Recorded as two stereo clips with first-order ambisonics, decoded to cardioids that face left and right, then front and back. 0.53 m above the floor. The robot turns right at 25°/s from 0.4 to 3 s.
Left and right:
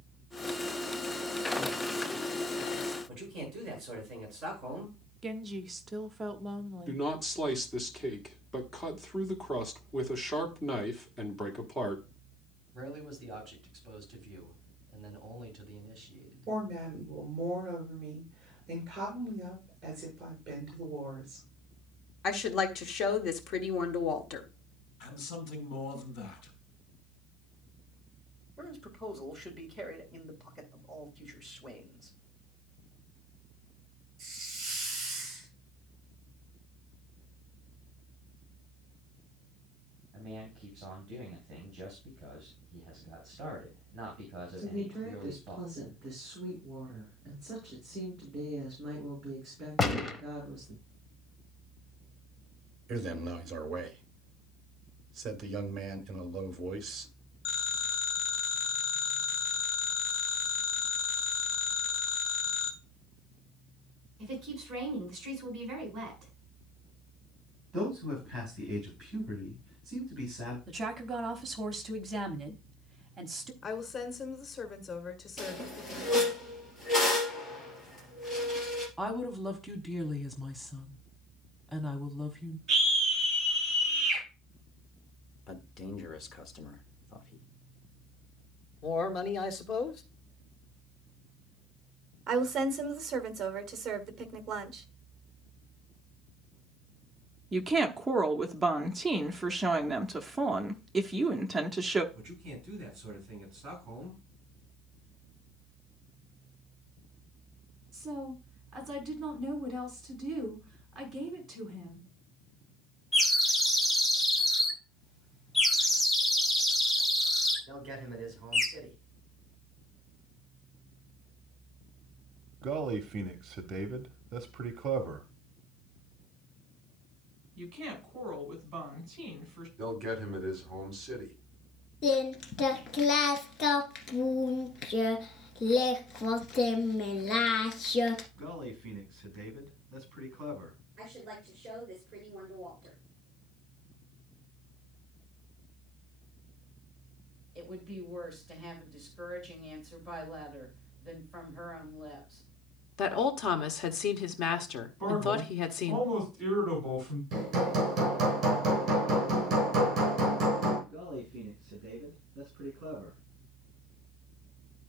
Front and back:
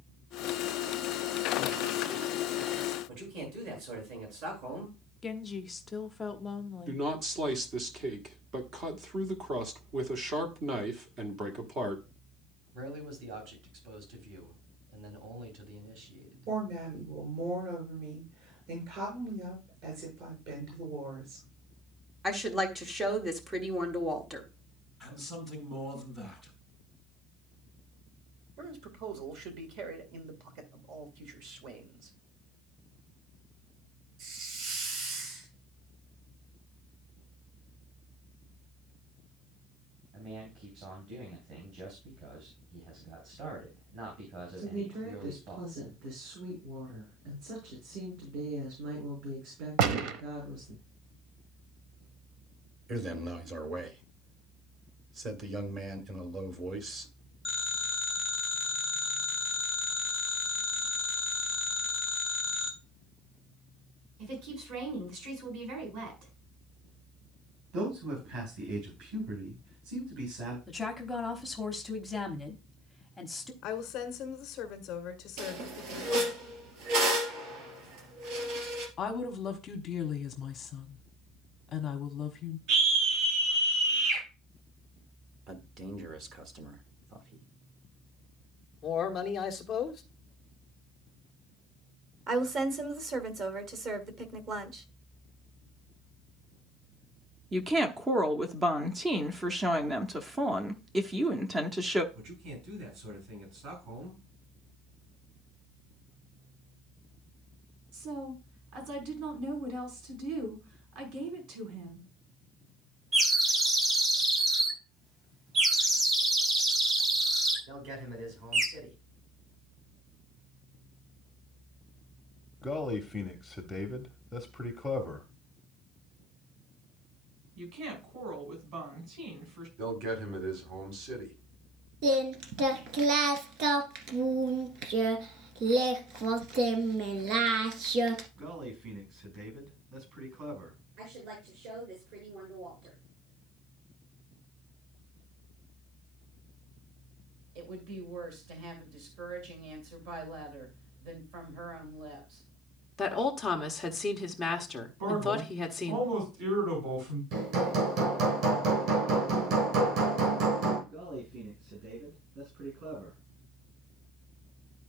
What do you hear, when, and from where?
3.1 s a man speaking: 155° right, 7 m
5.2 s a woman speaking: 50° right, 0.6 m
6.9 s a man speaking: 165° left, 1.5 m
12.7 s a man speaking: 165° right, 4 m
16.5 s a woman speaking: 160° right, 7.5 m
22.2 s a woman speaking: 105° left, 1.3 m
25.0 s a man speaking: 105° left, 3.5 m
28.6 s a man speaking: 175° left, 2 m
34.2 s a hiss: 145° right, 4.5 m
40.1 s a man speaking: 145° right, 3.5 m
44.6 s a woman speaking: 160° right, 5 m
49.8 s a gunshot: 170° left, 0.9 m
52.9 s a man speaking: 135° right, 1.6 m
57.5 s a phone ringing: 85° left, 2 m
64.2 s a woman speaking: 155° right, 6 m
67.7 s a man speaking: 155° right, 4 m
70.7 s a woman speaking: 80° right, 1.1 m
73.6 s a woman speaking: 25° left, 1.8 m
75.4 s a squeak: 170° left, 3 m
79.0 s a woman speaking: 5° right, 1.2 m
82.7 s a scream: 155° right, 7.5 m
85.5 s a man speaking: 140° left, 1.4 m
88.8 s a man speaking: 60° left, 1.3 m
92.3 s a woman speaking: 135° right, 1.3 m
97.5 s a woman speaking: 135° right, 0.7 m
102.2 s a man speaking: 145° right, 6.5 m
107.9 s a woman speaking: 165° right, 4.5 m
113.1 s a bird: 170° left, 1.3 m
117.7 s a man speaking: 155° right, 5 m
122.6 s a man speaking: 90° right, 0.9 m
127.6 s a woman speaking: 150° right, 4.5 m
129.8 s a man speaking: 160° right, 4 m
132.0 s singing: 145° left, 1.4 m
138.4 s a man speaking: 140° right, 5 m
141.0 s a woman speaking: 155° right, 6.5 m
147.6 s a woman speaking: 170° left, 2.5 m
153.0 s a woman speaking: 80° left, 1.2 m
155.0 s a man speaking: straight behind, 5 m
157.3 s hammering: 150° right, 4.5 m
160.9 s a man speaking: 135° right, 5 m